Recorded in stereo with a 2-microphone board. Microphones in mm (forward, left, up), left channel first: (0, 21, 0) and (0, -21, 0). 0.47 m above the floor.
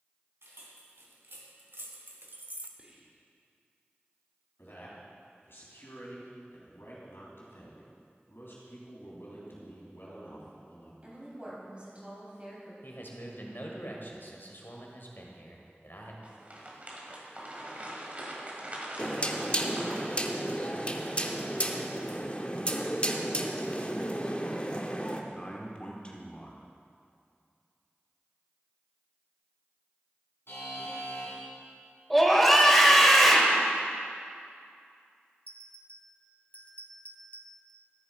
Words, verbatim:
For that, for security and right not to think, most people were willing to leave well enough alone. Emily Wharton was a tall, fair girl. He has moved in no direction since this woman has been here, and I have... nine point two mile.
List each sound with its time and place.
0.4 s keys jangling: 80° right, 2.5 m; by 2.7 s 30° right (ahead or behind), 0.7 m
2.8 s whispering: 30° right (ahead or behind), 0.9 m
4.6 s a man speaking: 70° left (ahead or behind), 3 m
11.0 s a woman speaking: 30° right (ahead or behind), 3.5 m
12.8 s a man speaking: 60° left (ahead or behind), 1.6 m
16.2 s a rattle: 35° right (ahead or behind), 1.6 m
19.0 s knocking: 30° left (ahead or behind), 0.7 m
25.3 s a man speaking: 25° left (ahead or behind), 1.3 m
30.5 s a buzzer: 80° left, 2.5 m
32.1 s a scream: centre (ahead or behind), 1.7 m
35.5 s a bell: 40° left (ahead or behind), 0.9 m